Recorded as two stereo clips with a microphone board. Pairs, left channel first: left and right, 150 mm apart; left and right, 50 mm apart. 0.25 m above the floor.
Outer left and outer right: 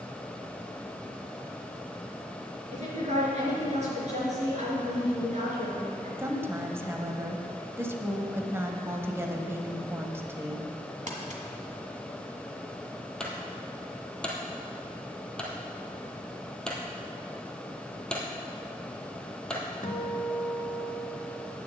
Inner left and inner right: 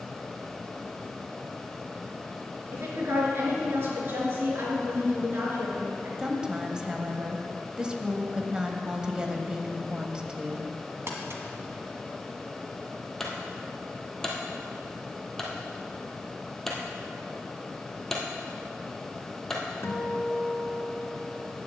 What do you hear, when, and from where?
2.7 s a woman speaking: 50° right (ahead or behind), 4 m
6.2 s a woman speaking: 15° right (ahead or behind), 1.0 m
11.1 s crumpling: 55° right (ahead or behind), 1.6 m
13.2 s a clunk: 5° left (ahead or behind), 1.8 m
19.8 s a guitar: 55° left (ahead or behind), 1.8 m